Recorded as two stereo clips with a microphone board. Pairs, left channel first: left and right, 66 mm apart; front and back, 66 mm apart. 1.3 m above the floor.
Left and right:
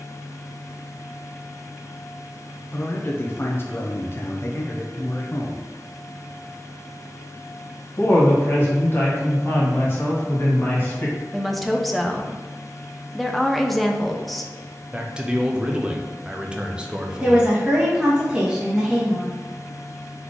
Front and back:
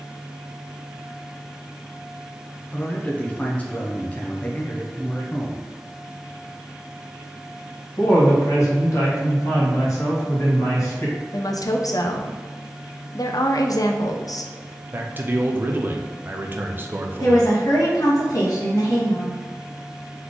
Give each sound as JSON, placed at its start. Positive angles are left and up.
{"t": 2.7, "sound": "a man speaking", "azimuth_deg": 55, "distance_m": 0.6}
{"t": 8.0, "sound": "a woman speaking", "azimuth_deg": 35, "distance_m": 1.5}
{"t": 11.3, "sound": "a woman speaking", "azimuth_deg": 0, "distance_m": 0.5}
{"t": 14.9, "sound": "a man speaking", "azimuth_deg": -155, "distance_m": 0.5}
{"t": 17.2, "sound": "a woman speaking", "azimuth_deg": -15, "distance_m": 1.0}